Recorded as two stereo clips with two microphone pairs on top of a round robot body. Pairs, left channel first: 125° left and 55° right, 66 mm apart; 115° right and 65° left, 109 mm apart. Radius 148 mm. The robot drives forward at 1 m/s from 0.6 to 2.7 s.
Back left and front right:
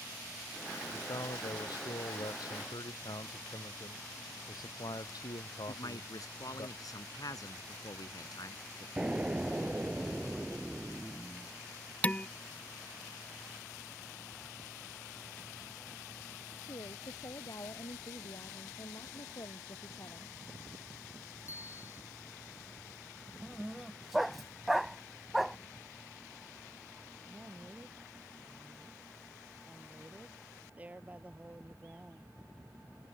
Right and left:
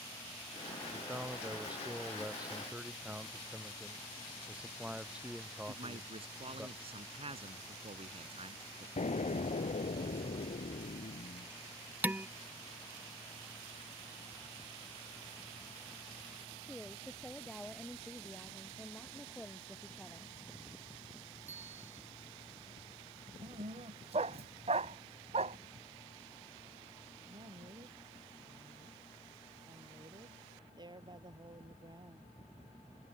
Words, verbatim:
We found that there was still less than thirty pounds of pemmican. The supply of tea and coffee. We might risk falling into some chasm before we had time to Tears to Sayadawa and enthusiasm were not in accordance with each other. Unnoticed, there by the hole in the ground.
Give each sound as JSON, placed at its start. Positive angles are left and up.
{"t": 0.9, "sound": "a man speaking", "azimuth_deg": 140}
{"t": 5.7, "sound": "a man speaking", "azimuth_deg": 100}
{"t": 9.0, "sound": "an explosion", "azimuth_deg": -130}
{"t": 12.0, "sound": "dishes clattering", "azimuth_deg": 140}
{"t": 16.6, "sound": "a woman speaking", "azimuth_deg": 160}
{"t": 21.4, "sound": "a bicycle bell", "azimuth_deg": 75}
{"t": 23.4, "sound": "a dog barking", "azimuth_deg": 35}
{"t": 27.3, "sound": "a woman speaking", "azimuth_deg": 15}